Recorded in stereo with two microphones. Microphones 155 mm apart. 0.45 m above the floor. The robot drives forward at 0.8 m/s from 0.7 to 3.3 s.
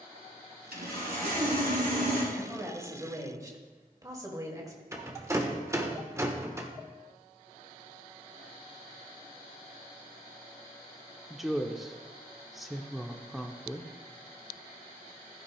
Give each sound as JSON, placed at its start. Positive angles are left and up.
{"t": 0.7, "sound": "sawing", "side_deg": -75, "distance_m": 4.0}
{"t": 2.3, "sound": "a man speaking", "side_deg": -15, "distance_m": 2.5}
{"t": 4.9, "sound": "a rattle", "side_deg": -20, "distance_m": 1.2}
{"t": 11.3, "sound": "a woman speaking", "side_deg": 0, "distance_m": 0.7}